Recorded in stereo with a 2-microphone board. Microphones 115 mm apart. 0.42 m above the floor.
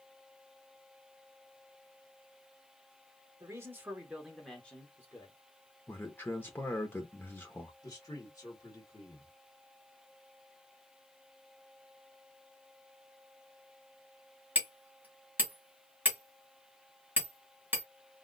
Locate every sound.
3.4 s a man speaking: 30° right (ahead or behind), 1.1 m; by 5.3 s 25° left (ahead or behind), 1.2 m
5.9 s a man speaking: 20° left (ahead or behind), 0.8 m
7.8 s a man speaking: 30° left (ahead or behind), 1.6 m
14.6 s hammering: 15° right (ahead or behind), 1.7 m